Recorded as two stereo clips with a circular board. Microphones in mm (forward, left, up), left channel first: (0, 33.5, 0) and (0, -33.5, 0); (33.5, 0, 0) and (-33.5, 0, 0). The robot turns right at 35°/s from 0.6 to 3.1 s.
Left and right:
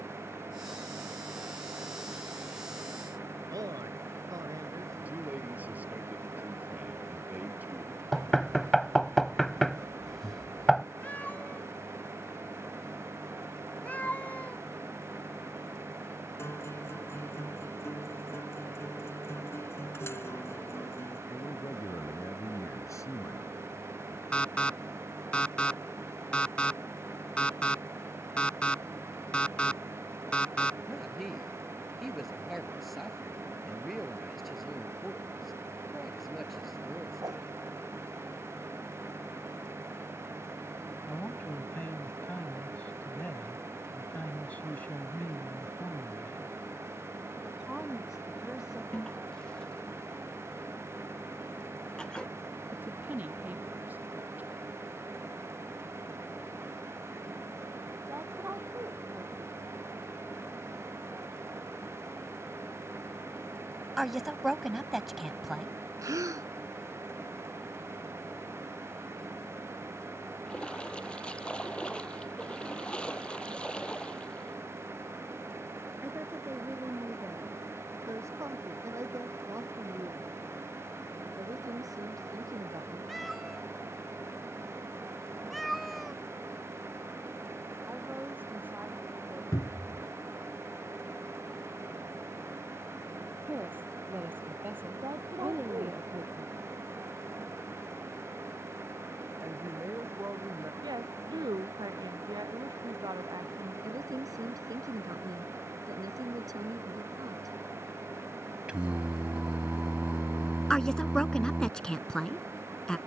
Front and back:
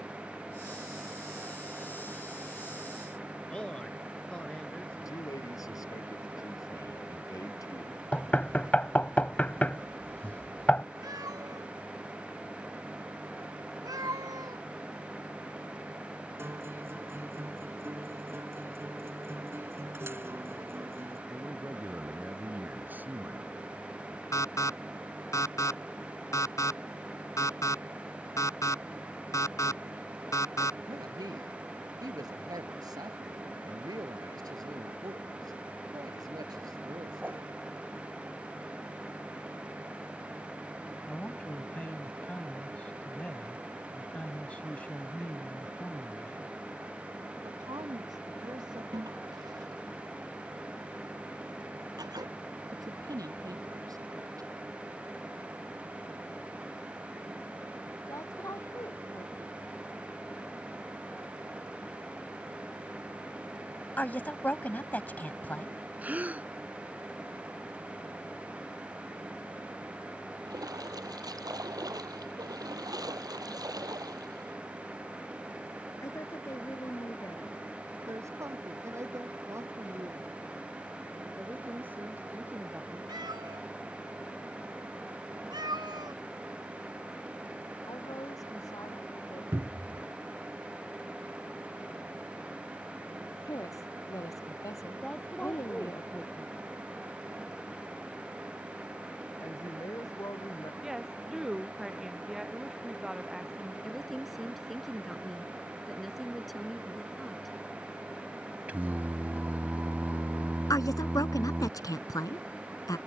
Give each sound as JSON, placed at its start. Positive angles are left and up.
{"t": 3.5, "sound": "a man speaking", "azimuth_deg": -75}
{"t": 5.0, "sound": "a man speaking", "azimuth_deg": -25}
{"t": 8.1, "sound": "knocking", "azimuth_deg": 10}
{"t": 11.0, "sound": "a cat meowing", "azimuth_deg": 155}
{"t": 16.4, "sound": "a guitar", "azimuth_deg": 135}
{"t": 21.3, "sound": "a man speaking", "azimuth_deg": 120}
{"t": 24.3, "sound": "an alarm", "azimuth_deg": 20}
{"t": 30.9, "sound": "a woman speaking", "azimuth_deg": 180}
{"t": 37.2, "sound": "a whoosh", "azimuth_deg": -115}
{"t": 41.1, "sound": "a man speaking", "azimuth_deg": 50}
{"t": 47.4, "sound": "a woman speaking", "azimuth_deg": -170}
{"t": 48.9, "sound": "a toilet flushing", "azimuth_deg": 165}
{"t": 52.7, "sound": "a woman speaking", "azimuth_deg": -155}
{"t": 58.1, "sound": "a woman speaking", "azimuth_deg": -40}
{"t": 64.0, "sound": "a woman speaking", "azimuth_deg": -5}
{"t": 66.0, "sound": "a gasp", "azimuth_deg": -115}
{"t": 70.5, "sound": "a splash", "azimuth_deg": 165}
{"t": 76.0, "sound": "a woman speaking", "azimuth_deg": -40}
{"t": 78.1, "sound": "a man speaking", "azimuth_deg": -135}
{"t": 81.4, "sound": "a woman speaking", "azimuth_deg": -115}
{"t": 83.1, "sound": "a cat meowing", "azimuth_deg": 180}
{"t": 87.9, "sound": "a woman speaking", "azimuth_deg": -25}
{"t": 89.5, "sound": "a cupboard door", "azimuth_deg": 130}
{"t": 93.5, "sound": "a woman speaking", "azimuth_deg": -30}
{"t": 95.0, "sound": "a woman speaking", "azimuth_deg": -75}
{"t": 99.4, "sound": "a woman speaking", "azimuth_deg": -40}
{"t": 100.8, "sound": "a woman speaking", "azimuth_deg": -95}
{"t": 103.8, "sound": "a woman speaking", "azimuth_deg": -90}
{"t": 108.7, "sound": "singing", "azimuth_deg": -145}
{"t": 110.7, "sound": "a woman speaking", "azimuth_deg": 10}